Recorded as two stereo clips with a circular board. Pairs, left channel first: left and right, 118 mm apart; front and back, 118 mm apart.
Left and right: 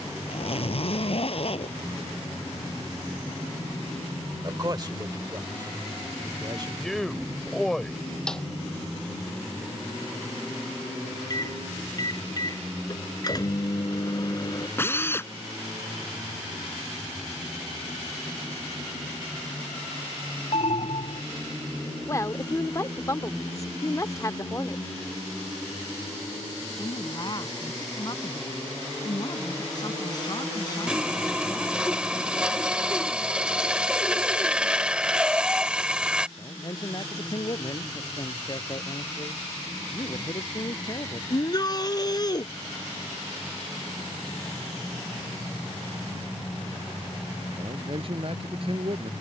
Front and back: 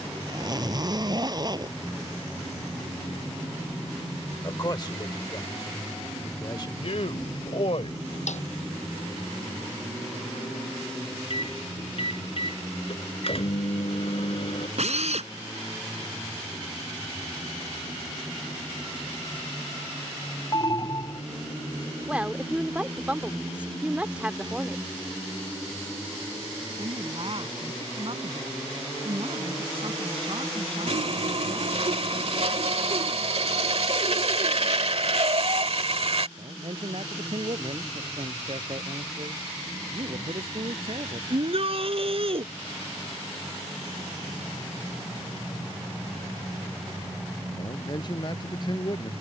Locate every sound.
0.3 s a zipper: 125° left
4.4 s a man speaking: 45° right
6.8 s a man speaking: 5° left
8.3 s a snare drum: 5° left
11.3 s a microwave: 35° left
14.8 s a drill: 160° left
20.5 s an alarm: 55° left
22.1 s a woman speaking: 115° left
26.8 s a woman speaking: 140° left
30.9 s sawing: 170° right
36.4 s a man speaking: 145° left
41.3 s a shout: 145° left
47.6 s a man speaking: 50° right